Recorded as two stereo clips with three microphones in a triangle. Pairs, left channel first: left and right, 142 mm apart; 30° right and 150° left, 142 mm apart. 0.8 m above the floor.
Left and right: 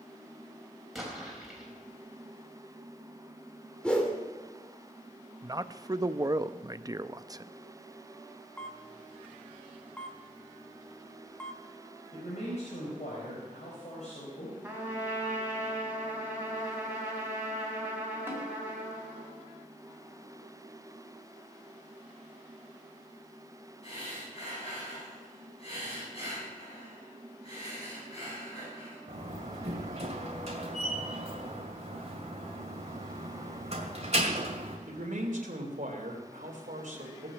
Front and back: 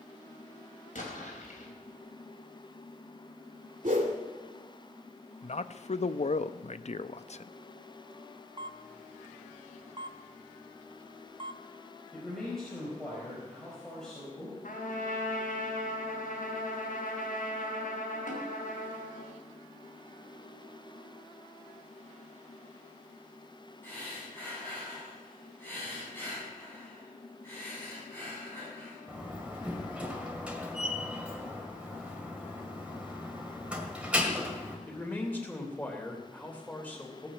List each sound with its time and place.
0.9 s an explosion: straight ahead, 4 m
3.8 s a whoosh: 175° left, 2 m
5.4 s a man speaking: 30° right, 0.5 m
8.6 s a camera shutter: 165° left, 0.8 m
12.1 s a man speaking: 55° left, 4.5 m
14.6 s a trumpet: 10° right, 4 m
18.3 s a snare drum: 10° right, 4 m
23.8 s breathing: 45° left, 7 m
29.1 s a door slam: 130° right, 2.5 m
34.9 s a man speaking: 110° right, 3 m